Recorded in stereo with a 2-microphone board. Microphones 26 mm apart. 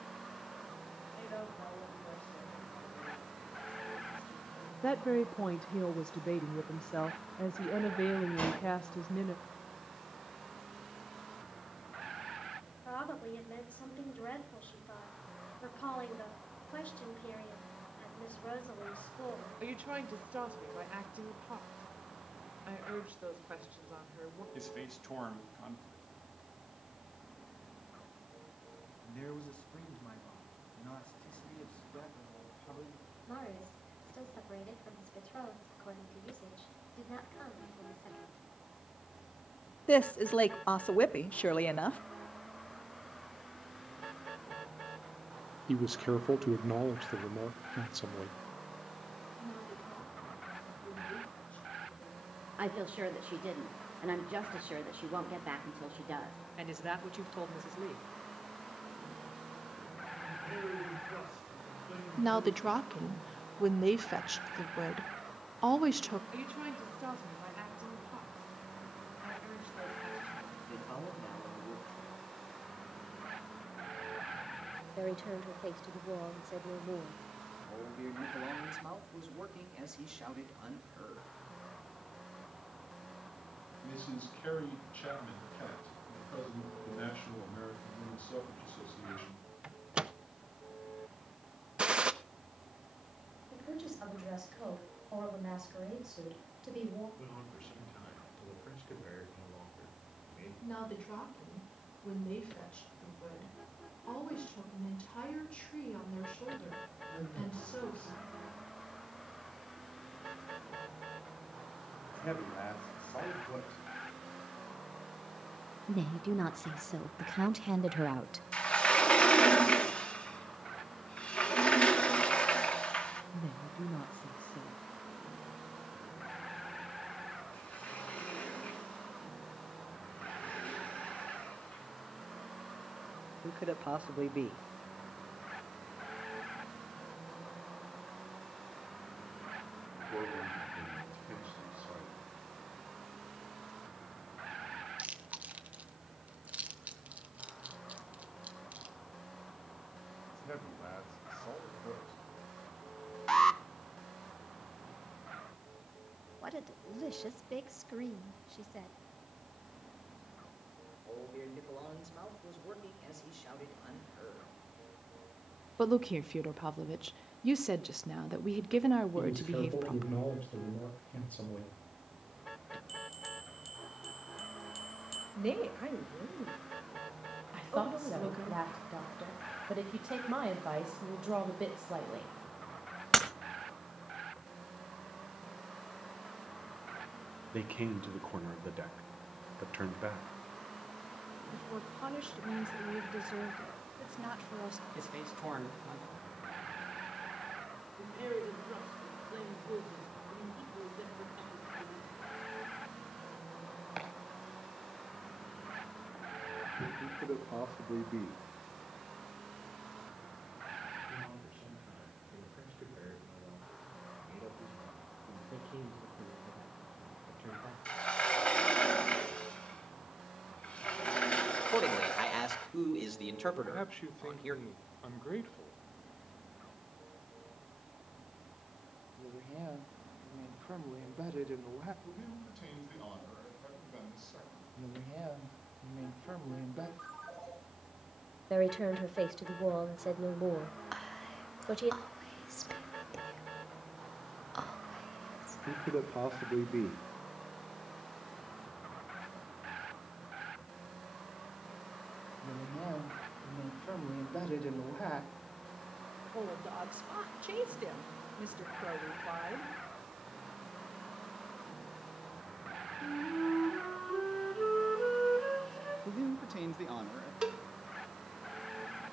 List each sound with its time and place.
1.1 s a woman speaking: 80° left, 2.5 m; by 4.7 s 65° left (ahead or behind), 3.5 m
4.8 s a woman speaking: 40° left (ahead or behind), 0.6 m
8.3 s a whoosh: 55° left (ahead or behind), 5 m
12.8 s a woman speaking: 80° left, 3 m
19.6 s a woman speaking: 75° right (ahead or behind), 1.9 m
24.5 s a man speaking: 10° left (ahead or behind), 2 m
29.0 s a man speaking: 60° left (ahead or behind), 2.5 m
33.3 s a woman speaking: 55° left (ahead or behind), 5 m
39.9 s a woman speaking: 60° left (ahead or behind), 0.6 m
45.7 s a man speaking: 15° right (ahead or behind), 0.8 m
49.4 s a woman speaking: 60° left (ahead or behind), 7.5 m
52.6 s a woman speaking: 75° right (ahead or behind), 1.2 m
56.6 s a man speaking: 20° right (ahead or behind), 1.5 m
60.2 s a man speaking: 15° right (ahead or behind), 6.5 m
62.2 s a woman speaking: centre (ahead or behind), 0.7 m
66.3 s a woman speaking: 55° right (ahead or behind), 3 m
70.7 s a man speaking: 45° left (ahead or behind), 4 m
75.0 s a woman speaking: 10° right (ahead or behind), 1.0 m
77.7 s a man speaking: 25° right (ahead or behind), 3 m
83.8 s a man speaking: 65° left (ahead or behind), 7 m
89.6 s a microwave: 40° right (ahead or behind), 0.5 m
91.8 s a gunshot: 40° right (ahead or behind), 0.8 m
93.5 s a woman speaking: 20° right (ahead or behind), 8 m
97.2 s a man speaking: 35° left (ahead or behind), 6 m
100.6 s a woman speaking: 45° left (ahead or behind), 6.5 m
107.1 s a man speaking: 50° left (ahead or behind), 9.5 m
112.1 s a man speaking: 65° left (ahead or behind), 4 m
115.9 s a woman speaking: 10° left (ahead or behind), 0.6 m
117.2 s a woman speaking: 15° right (ahead or behind), 0.5 m
118.5 s a sliding door: 45° left (ahead or behind), 1.5 m
123.3 s a woman speaking: 75° left (ahead or behind), 0.7 m
127.5 s a sliding door: 75° left (ahead or behind), 7.5 m
133.4 s a man speaking: 55° right (ahead or behind), 0.6 m
139.9 s a man speaking: 65° right (ahead or behind), 4 m
145.0 s chewing: 75° right (ahead or behind), 1.2 m
150.3 s a man speaking: 20° left (ahead or behind), 2 m
153.3 s an alarm: 25° left (ahead or behind), 0.8 m
156.4 s a woman speaking: 10° right (ahead or behind), 1.1 m
161.1 s a man speaking: 10° left (ahead or behind), 5.5 m
165.8 s a woman speaking: 15° right (ahead or behind), 0.6 m
169.2 s a man speaking: 85° left, 7.5 m
172.9 s a bell: centre (ahead or behind), 2.5 m
175.3 s a woman speaking: 25° right (ahead or behind), 2 m
177.5 s a woman speaking: 35° right (ahead or behind), 1.9 m
183.1 s breaking glass: 20° left (ahead or behind), 1.4 m
187.5 s a man speaking: 85° right, 1.4 m
191.5 s a woman speaking: 35° right (ahead or behind), 1.2 m
194.9 s a man speaking: 40° right (ahead or behind), 2 m
198.0 s a man speaking: 60° right (ahead or behind), 5 m
204.0 s chopping: 5° right (ahead or behind), 5 m
207.0 s a man speaking: 10° right (ahead or behind), 1.4 m
211.1 s a man speaking: 45° right (ahead or behind), 6 m
215.5 s a man speaking: 55° right (ahead or behind), 1.8 m
217.8 s a sliding door: 50° left (ahead or behind), 2 m
221.7 s a man speaking: 15° left (ahead or behind), 1.7 m
223.6 s a man speaking: 35° left (ahead or behind), 1.5 m
229.2 s a woman speaking: 55° right (ahead or behind), 1.3 m
232.0 s a man speaking: 10° left (ahead or behind), 5 m
234.8 s a woman speaking: 30° right (ahead or behind), 1.9 m
237.0 s a ringtone: 20° left (ahead or behind), 5 m
238.5 s a woman speaking: 10° right (ahead or behind), 1.3 m
240.9 s whispering: 5° left (ahead or behind), 2.5 m
245.7 s a man speaking: 5° right (ahead or behind), 1.1 m
252.4 s a woman speaking: 40° left (ahead or behind), 2.5 m
256.3 s a woman speaking: 75° right (ahead or behind), 1.7 m
263.0 s a flute: 15° left (ahead or behind), 2.5 m
266.1 s a man speaking: 10° right (ahead or behind), 0.6 m
267.4 s a cowbell: 30° right (ahead or behind), 1.3 m